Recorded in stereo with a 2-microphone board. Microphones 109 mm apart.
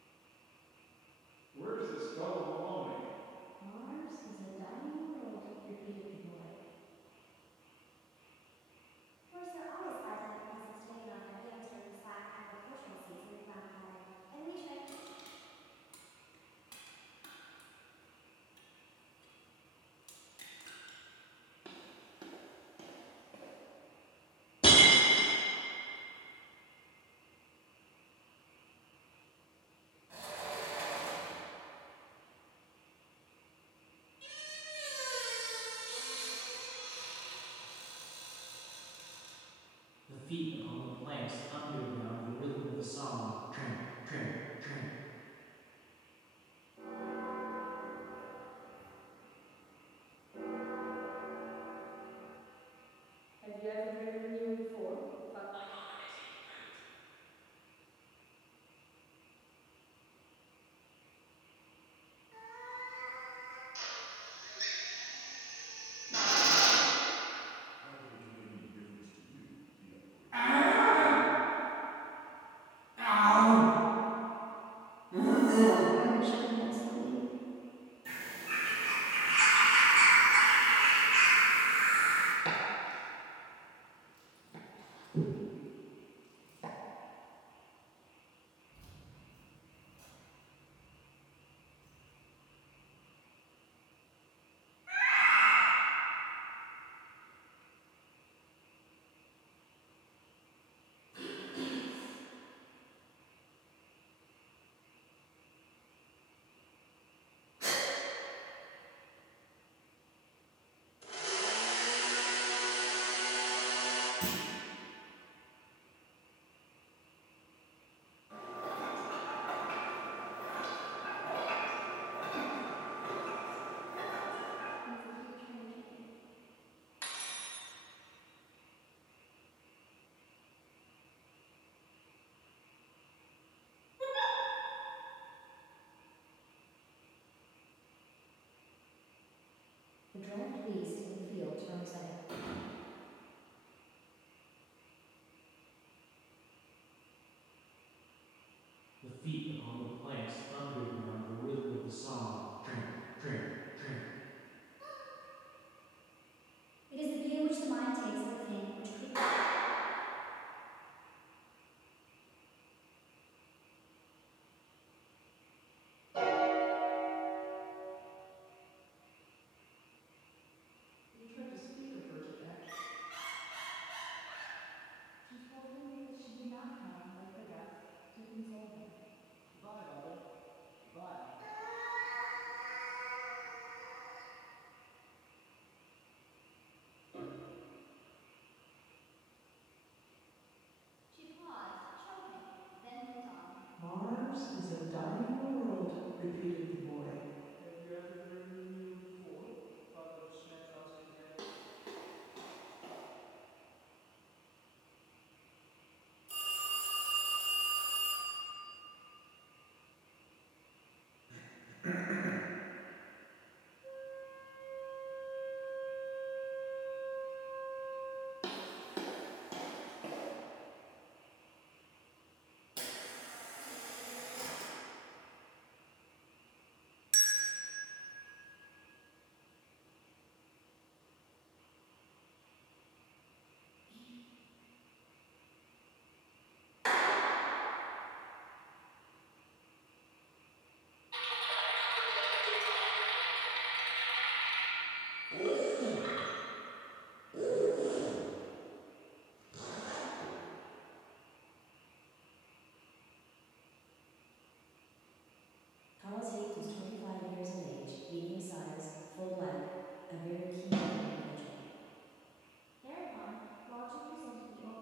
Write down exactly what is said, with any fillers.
Where does this fellow belong? Mars is a dying world, repeated the boy. We're so always pleasant because it's taken off our hands during the slack agricultural season from home, and we try to. The feet upon the planks thundered now the rhythm of the song, tramp, tramp, tramp. Have you ever driven here before? But the dragged beast in the field turns ahead. The feet upon the planks thundered around the rhythm of the song, tramp, tramp, tramp. It is the view which the mind takes of a thing which could be. Repeated the boy. Have you ever driven here before? Father Smith asked again. Carl's Heath was twenty-five years of age, medium size, full black, a very keen individual. Thereupon, Walter presented the old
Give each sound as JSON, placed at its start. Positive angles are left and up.
{"t": 1.5, "sound": "a man speaking", "side_deg": -35, "distance_m": 1.9}
{"t": 3.6, "sound": "a woman speaking", "side_deg": -5, "distance_m": 1.7}
{"t": 9.3, "sound": "a woman speaking", "side_deg": 40, "distance_m": 1.3}
{"t": 14.9, "sound": "crushing", "side_deg": 40, "distance_m": 0.8}
{"t": 21.6, "sound": "footsteps", "side_deg": -20, "distance_m": 0.8}
{"t": 24.6, "sound": "breaking glass", "side_deg": 55, "distance_m": 0.6}
{"t": 30.1, "sound": "a sliding door", "side_deg": -20, "distance_m": 0.5}
{"t": 34.2, "sound": "a squeak", "side_deg": 70, "distance_m": 0.9}
{"t": 40.1, "sound": "a man speaking", "side_deg": -10, "distance_m": 1.7}
{"t": 46.8, "sound": "a bell", "side_deg": -35, "distance_m": 0.7}
{"t": 53.4, "sound": "a woman speaking", "side_deg": 5, "distance_m": 1.2}
{"t": 55.5, "sound": "whispering", "side_deg": 10, "distance_m": 1.6}
{"t": 62.3, "sound": "a cat meowing", "side_deg": -25, "distance_m": 0.7}
{"t": 63.8, "sound": "a drill", "side_deg": -25, "distance_m": 0.5}
{"t": 67.8, "sound": "a man speaking", "side_deg": -10, "distance_m": 1.1}
{"t": 70.3, "sound": "a shout", "side_deg": -30, "distance_m": 1.4}
{"t": 75.9, "sound": "a woman speaking", "side_deg": -5, "distance_m": 1.0}
{"t": 78.0, "sound": "a bird", "side_deg": -65, "distance_m": 1.0}
{"t": 82.5, "sound": "chopping", "side_deg": -65, "distance_m": 1.2}
{"t": 88.7, "sound": "keys jangling", "side_deg": -45, "distance_m": 1.4}
{"t": 94.9, "sound": "a scream", "side_deg": -20, "distance_m": 1.9}
{"t": 101.1, "sound": "throat clearing", "side_deg": 30, "distance_m": 1.2}
{"t": 107.6, "sound": "a gasp", "side_deg": -30, "distance_m": 1.8}
{"t": 111.0, "sound": "a blender", "side_deg": 65, "distance_m": 0.5}
{"t": 114.2, "sound": "a clunk", "side_deg": 40, "distance_m": 0.7}
{"t": 118.3, "sound": "dishes clattering", "side_deg": -15, "distance_m": 1.6}
{"t": 124.8, "sound": "a woman speaking", "side_deg": 0, "distance_m": 1.7}
{"t": 127.0, "sound": "cutlery clinking", "side_deg": 20, "distance_m": 0.6}
{"t": 134.0, "sound": "a giggle", "side_deg": 5, "distance_m": 1.9}
{"t": 140.1, "sound": "a woman speaking", "side_deg": -20, "distance_m": 1.0}
{"t": 142.3, "sound": "a thud", "side_deg": -80, "distance_m": 1.9}
{"t": 149.0, "sound": "a man speaking", "side_deg": -45, "distance_m": 1.4}
{"t": 154.8, "sound": "a squeak", "side_deg": -45, "distance_m": 1.2}
{"t": 156.9, "sound": "a woman speaking", "side_deg": -25, "distance_m": 1.5}
{"t": 159.2, "sound": "a clap", "side_deg": -25, "distance_m": 1.9}
{"t": 166.1, "sound": "a piano", "side_deg": -60, "distance_m": 1.5}
{"t": 171.1, "sound": "a woman speaking", "side_deg": -40, "distance_m": 2.0}
{"t": 172.6, "sound": "a squeak", "side_deg": 0, "distance_m": 1.6}
{"t": 175.2, "sound": "a woman speaking", "side_deg": 25, "distance_m": 1.2}
{"t": 179.5, "sound": "a man speaking", "side_deg": -15, "distance_m": 2.0}
{"t": 181.4, "sound": "a cat meowing", "side_deg": -70, "distance_m": 0.6}
{"t": 187.1, "sound": "a piano", "side_deg": -70, "distance_m": 1.7}
{"t": 191.1, "sound": "a woman speaking", "side_deg": -10, "distance_m": 1.0}
{"t": 193.8, "sound": "a woman speaking", "side_deg": 25, "distance_m": 1.5}
{"t": 197.6, "sound": "a woman speaking", "side_deg": -20, "distance_m": 1.0}
{"t": 201.4, "sound": "footsteps", "side_deg": -40, "distance_m": 0.7}
{"t": 206.3, "sound": "a phone ringing", "side_deg": -65, "distance_m": 1.5}
{"t": 211.3, "sound": "throat clearing", "side_deg": -65, "distance_m": 0.7}
{"t": 213.8, "sound": "a flute", "side_deg": -30, "distance_m": 1.3}
{"t": 218.4, "sound": "footsteps", "side_deg": 25, "distance_m": 0.6}
{"t": 222.8, "sound": "a camera shutter", "side_deg": -50, "distance_m": 1.5}
{"t": 227.1, "sound": "a bell", "side_deg": -70, "distance_m": 0.6}
{"t": 233.9, "sound": "whispering", "side_deg": 5, "distance_m": 1.0}
{"t": 236.8, "sound": "a clap", "side_deg": 5, "distance_m": 0.8}
{"t": 241.1, "sound": "typing on a keyboard", "side_deg": -40, "distance_m": 0.6}
{"t": 245.3, "sound": "a zipper", "side_deg": -45, "distance_m": 0.6}
{"t": 250.2, "sound": "a piano", "side_deg": 35, "distance_m": 0.7}
{"t": 256.0, "sound": "a woman speaking", "side_deg": 20, "distance_m": 1.0}
{"t": 260.7, "sound": "a snare drum", "side_deg": -55, "distance_m": 0.6}
{"t": 262.8, "sound": "a woman speaking", "side_deg": -35, "distance_m": 1.1}